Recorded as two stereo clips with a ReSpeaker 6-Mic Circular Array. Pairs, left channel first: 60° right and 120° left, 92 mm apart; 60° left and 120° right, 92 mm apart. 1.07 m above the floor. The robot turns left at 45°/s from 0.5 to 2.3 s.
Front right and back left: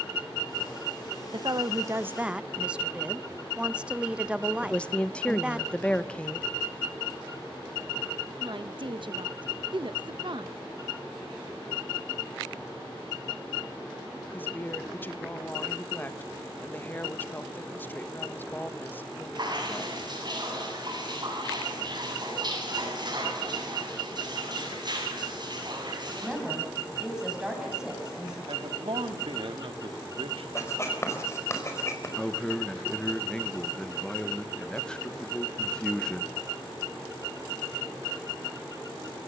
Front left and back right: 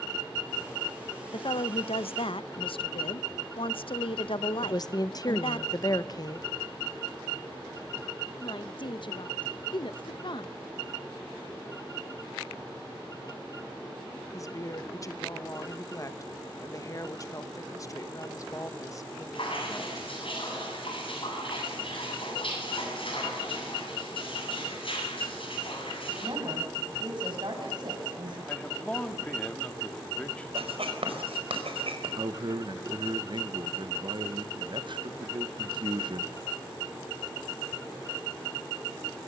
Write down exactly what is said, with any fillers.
The fellow who does that, Mister Bibb, wants to lead a double life. It was the interior that... of the barricade. My dear Gerard, you look surprised. His beard, which had grown long into black, and the hair which fell thick and straight around his baldness, began to show. Remember, it's as dark as six. I have long been of the conviction outer and inner mingled in violent, inextricable confusion.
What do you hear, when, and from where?
1.3 s a woman speaking: 85° left, 0.6 m; by 5.6 s 40° left, 0.6 m
4.6 s a woman speaking: 15° left, 0.7 m
8.4 s a woman speaking: 90° left, 0.8 m
14.3 s a woman speaking: 10° left, 1.1 m
19.4 s dripping: 80° left, 8 m
26.1 s a woman speaking: 155° right, 7 m
28.5 s a man speaking: 135° left, 1.8 m
30.6 s writing: 120° right, 4.5 m
32.2 s a man speaking: 140° right, 0.9 m